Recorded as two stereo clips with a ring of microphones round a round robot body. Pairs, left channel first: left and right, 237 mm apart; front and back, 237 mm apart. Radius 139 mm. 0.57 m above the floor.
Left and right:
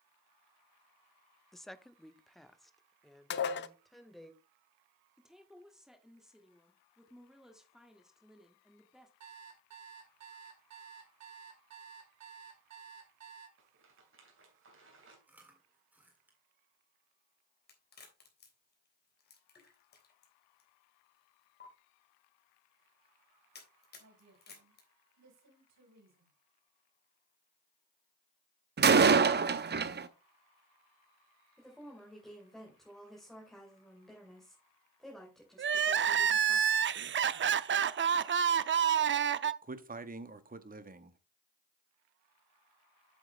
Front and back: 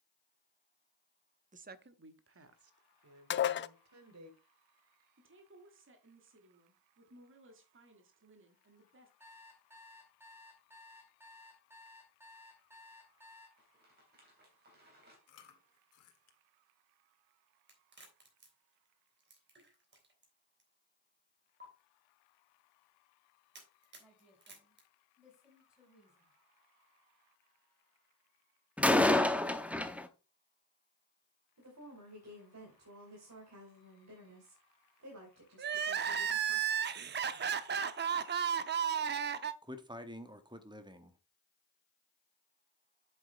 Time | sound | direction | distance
1.5 | a woman speaking | 175° left | 0.7 m
3.3 | dishes clattering | 45° left | 0.6 m
5.2 | a woman speaking | straight behind | 1.5 m
9.2 | an alarm clock | 100° right | 1.6 m
13.6 | a rattle | 125° right | 3 m
15.3 | chewing | 5° right | 2.0 m
17.7 | a crack | 140° left | 3.5 m
24.0 | a woman speaking | 95° right | 4 m
28.8 | a door slam | 100° right | 0.8 m
31.6 | a woman speaking | straight behind | 3 m
35.6 | crying | 135° right | 0.6 m
39.6 | a man speaking | 120° right | 1.0 m